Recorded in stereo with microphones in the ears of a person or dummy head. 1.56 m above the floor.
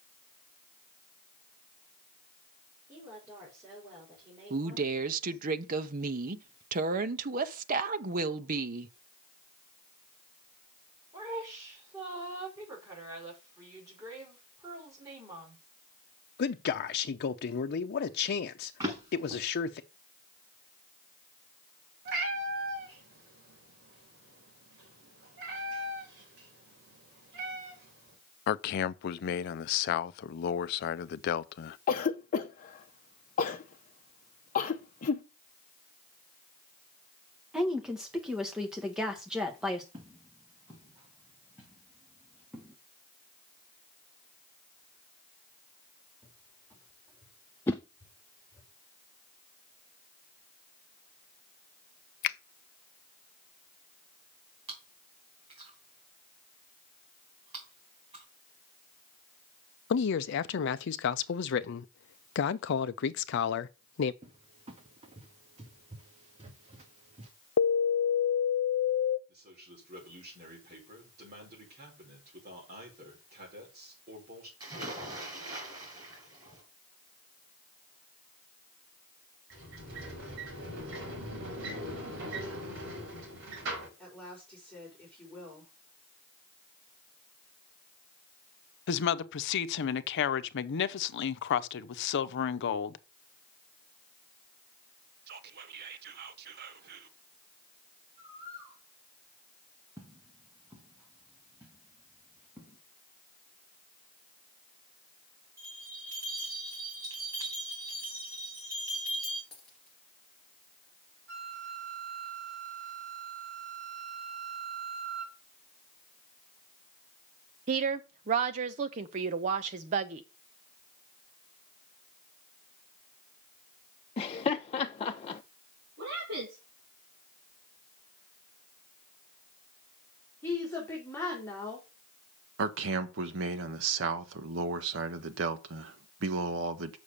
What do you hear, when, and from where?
2.9 s a woman speaking: 15° right (ahead or behind), 6 m
4.5 s a woman speaking: 50° right (ahead or behind), 0.8 m
11.1 s a woman speaking: 15° right (ahead or behind), 5.5 m
16.4 s a man speaking: 55° left (ahead or behind), 0.7 m
18.8 s a drawer: 20° right (ahead or behind), 6.5 m
22.1 s a cat meowing: 60° right (ahead or behind), 2.5 m
28.5 s a man speaking: 55° left (ahead or behind), 0.6 m
31.9 s a cough: 40° left (ahead or behind), 1.0 m
37.5 s a woman speaking: 5° right (ahead or behind), 1.8 m
39.9 s footsteps: 20° right (ahead or behind), 6.5 m; by 42.8 s centre (ahead or behind), 4.5 m
46.2 s a cupboard door: 15° left (ahead or behind), 5 m
47.7 s a whoosh: 10° left (ahead or behind), 0.7 m
52.2 s a finger snap: 40° left (ahead or behind), 0.5 m
54.7 s chewing: 30° right (ahead or behind), 4 m
59.9 s a man speaking: 60° left (ahead or behind), 0.6 m
64.2 s a cupboard door: 30° right (ahead or behind), 1.8 m
67.6 s an alarm: 80° left, 0.8 m
69.3 s a man speaking: 40° right (ahead or behind), 5 m
74.6 s a splash: 20° right (ahead or behind), 7 m
79.5 s a sliding door: 70° right (ahead or behind), 4 m
84.0 s a woman speaking: 5° left (ahead or behind), 5.5 m
88.9 s a woman speaking: 70° left (ahead or behind), 0.8 m
95.3 s whispering: 60° right (ahead or behind), 1.4 m
98.2 s a bird: 30° right (ahead or behind), 6.5 m
100.0 s footsteps: 15° right (ahead or behind), 3 m; by 102.8 s 10° right (ahead or behind), 4.5 m
105.6 s a bell: 15° right (ahead or behind), 2.5 m
109.5 s a dropped coin: centre (ahead or behind), 2.5 m
111.3 s a flute: 55° right (ahead or behind), 4.5 m
117.7 s a woman speaking: 35° right (ahead or behind), 0.8 m
124.2 s laughter: 30° left (ahead or behind), 0.8 m
126.0 s a woman speaking: 65° right (ahead or behind), 3 m
130.4 s a woman speaking: 15° left (ahead or behind), 3.5 m
132.6 s a man speaking: 75° right (ahead or behind), 1.0 m